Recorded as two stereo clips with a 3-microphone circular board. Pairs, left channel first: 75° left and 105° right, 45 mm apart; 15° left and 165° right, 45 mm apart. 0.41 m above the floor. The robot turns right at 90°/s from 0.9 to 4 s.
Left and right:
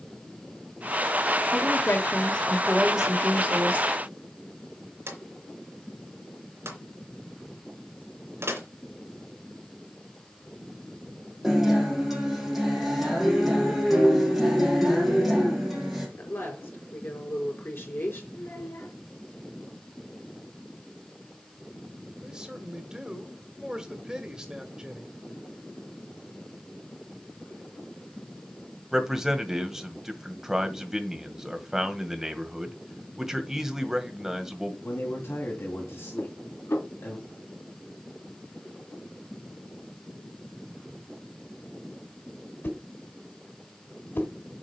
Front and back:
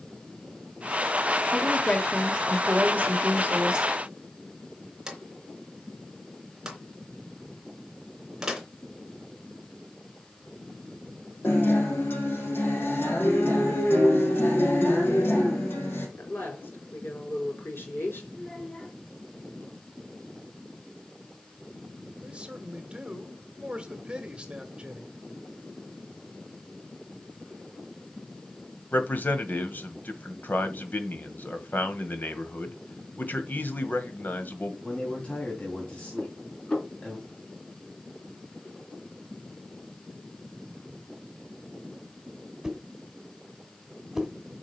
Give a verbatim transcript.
Cover with breadcrumbs and boil with some cream sauce. At last, we get a little appreciation. They certainly do. More's the pity, snapped Jenny. Representatives of different tribes of Indians are found in the neighborhood, which are easily recognizable. When they were tired, they went to sleep. And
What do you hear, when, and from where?
1.5 s a woman speaking: 50° left, 1.6 m; by 3.9 s 95° right, 1.6 m
5.1 s a drawer: 90° right, 3 m
11.4 s a guitar: 20° right, 3.5 m
16.2 s a woman speaking: 45° left, 5 m
18.3 s a child speaking: 75° left, 3 m
22.2 s a man speaking: 150° right, 1.5 m
28.9 s a man speaking: 25° right, 1.8 m
34.8 s a man speaking: 70° left, 3 m
36.2 s dishes clattering: 80° left, 2.5 m
42.6 s a whoosh: 110° left, 1.8 m